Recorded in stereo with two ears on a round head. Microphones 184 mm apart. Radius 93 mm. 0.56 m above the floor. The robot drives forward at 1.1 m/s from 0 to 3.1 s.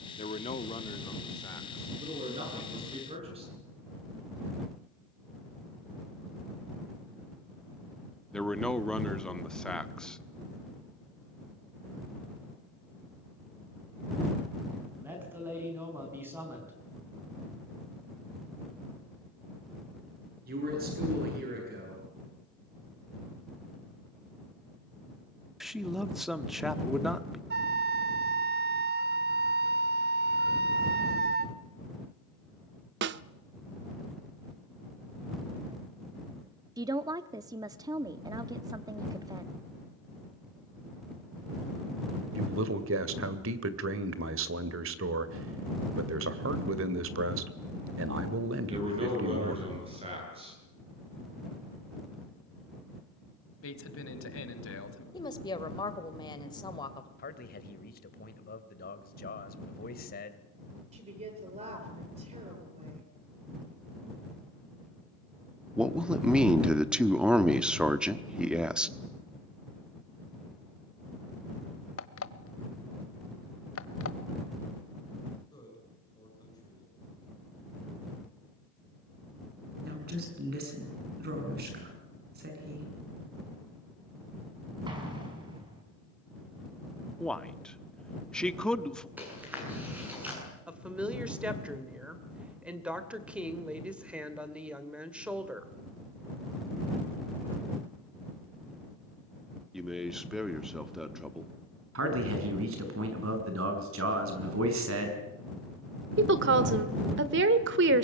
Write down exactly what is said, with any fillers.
There were no runners on the sacks. Little or nothing was to be purchased. There were no runners on the sacks. Let the Lady Noma be summoned. You were at school a year ago. She loved some chap who would not be. If you don't like this, you must tell me, and I'll get something you can vent. You little guessed how deep it drained my slender store, but there's a heart within this breast, and I will lend you fifty more. Bates had been into Annandale. He must be a remarkable man in some walk of... Hardly had he reached a point above the dog's jaws when a voice said... She began to laugh in a terrible way. What will it mean to the two armies, Sergeant? He asked. Now just listen, Voroshka, said he. White. She could... A familiar step drew near, and Doctor King laid his hand on the young man's shoulder. You may spare yourself that trouble. Hardly had he reached a point above the dog's jaws when a voice said... People called him a very queer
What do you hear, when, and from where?
0.2 s a man speaking: 30° left (ahead or behind), 1.0 m; by 1.9 s 15° left (ahead or behind), 2 m
2.0 s a man speaking: 25° right (ahead or behind), 9.5 m; by 3.5 s 30° right (ahead or behind), 8.5 m
8.3 s a man speaking: 5° left (ahead or behind), 0.7 m
15.0 s a man speaking: 10° right (ahead or behind), 6 m
20.4 s a man speaking: 50° right (ahead or behind), 8.5 m
25.6 s a man speaking: centre (ahead or behind), 1.0 m
27.5 s a flute: 50° right (ahead or behind), 1.2 m
33.0 s a snare drum: 55° right (ahead or behind), 0.8 m
36.8 s a woman speaking: 20° right (ahead or behind), 0.8 m
42.4 s a man speaking: 70° right (ahead or behind), 2 m
48.7 s a man speaking: 25° right (ahead or behind), 10 m
53.6 s a man speaking: 70° left (ahead or behind), 3 m
55.1 s a woman speaking: 20° left (ahead or behind), 2 m
57.2 s a man speaking: 45° left (ahead or behind), 2.5 m
60.9 s a woman speaking: 35° right (ahead or behind), 9.5 m
65.8 s a man speaking: 5° right (ahead or behind), 0.9 m
72.0 s an alarm clock: 75° left (ahead or behind), 1.4 m
75.5 s a man speaking: 20° left (ahead or behind), 8.5 m
79.8 s a woman speaking: 50° right (ahead or behind), 7 m
84.9 s an explosion: 20° right (ahead or behind), 5.5 m
87.2 s a man speaking: 5° left (ahead or behind), 0.9 m
89.2 s chewing: 10° right (ahead or behind), 8 m
90.7 s a woman speaking: 5° right (ahead or behind), 2 m
99.7 s a man speaking: centre (ahead or behind), 1.0 m
102.0 s a man speaking: 70° right (ahead or behind), 5.5 m
106.2 s a woman speaking: 60° right (ahead or behind), 2.0 m